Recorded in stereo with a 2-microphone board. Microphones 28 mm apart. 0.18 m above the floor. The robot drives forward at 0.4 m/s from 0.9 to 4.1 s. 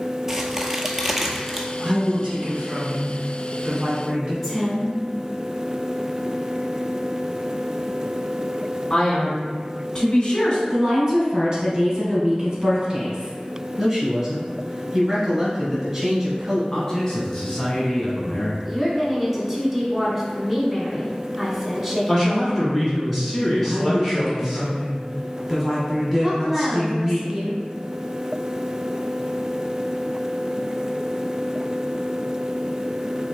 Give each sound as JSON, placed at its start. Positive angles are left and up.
{"t": 0.3, "sound": "a crack", "side_deg": -15, "distance_m": 0.5}
{"t": 1.8, "sound": "a woman speaking", "side_deg": -45, "distance_m": 1.9}
{"t": 4.4, "sound": "a woman speaking", "side_deg": 10, "distance_m": 1.4}
{"t": 8.9, "sound": "a man speaking", "side_deg": 20, "distance_m": 1.6}
{"t": 10.7, "sound": "a woman speaking", "side_deg": -35, "distance_m": 1.9}
{"t": 13.8, "sound": "a man speaking", "side_deg": -25, "distance_m": 1.2}
{"t": 16.7, "sound": "a man speaking", "side_deg": 20, "distance_m": 1.5}
{"t": 18.6, "sound": "a woman speaking", "side_deg": -15, "distance_m": 1.4}
{"t": 22.1, "sound": "a woman speaking", "side_deg": -5, "distance_m": 1.6}
{"t": 23.6, "sound": "a woman speaking", "side_deg": -5, "distance_m": 1.2}
{"t": 26.2, "sound": "a woman speaking", "side_deg": -10, "distance_m": 1.3}